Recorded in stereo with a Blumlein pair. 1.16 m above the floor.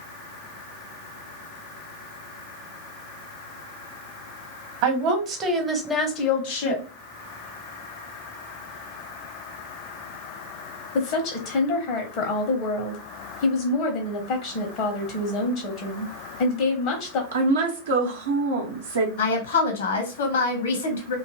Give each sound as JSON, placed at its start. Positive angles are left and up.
{"t": 4.8, "sound": "a woman speaking", "azimuth_deg": -45, "distance_m": 1.2}
{"t": 10.9, "sound": "a woman speaking", "azimuth_deg": 45, "distance_m": 0.8}
{"t": 17.3, "sound": "a woman speaking", "azimuth_deg": -65, "distance_m": 0.8}
{"t": 19.2, "sound": "a woman speaking", "azimuth_deg": 65, "distance_m": 1.1}